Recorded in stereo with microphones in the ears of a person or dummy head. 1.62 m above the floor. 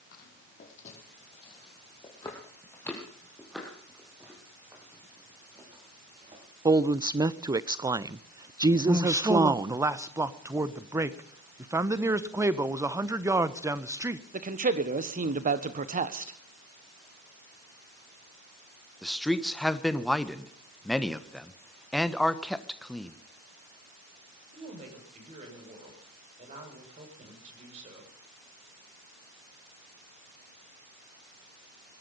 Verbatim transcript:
Holden Smith to exclaim, "Jesus has flown!" The last block toward the break. We found the nearest Quabo was a hundred yards down the street. The contributors seemed about to protest. The streets have been widened, many of them, and are kept clean. He will make a figure in the world, and I will help him to do so.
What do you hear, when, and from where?
0.1 s footsteps: 45° left (ahead or behind), 4.5 m; by 6.4 s 25° right (ahead or behind), 6 m
6.7 s a woman speaking: 15° right (ahead or behind), 0.6 m
8.9 s a man speaking: 10° right (ahead or behind), 1.0 m
14.3 s a man speaking: 40° right (ahead or behind), 1.4 m
19.0 s a man speaking: 5° left (ahead or behind), 1.1 m
24.5 s a woman speaking: 40° right (ahead or behind), 6.5 m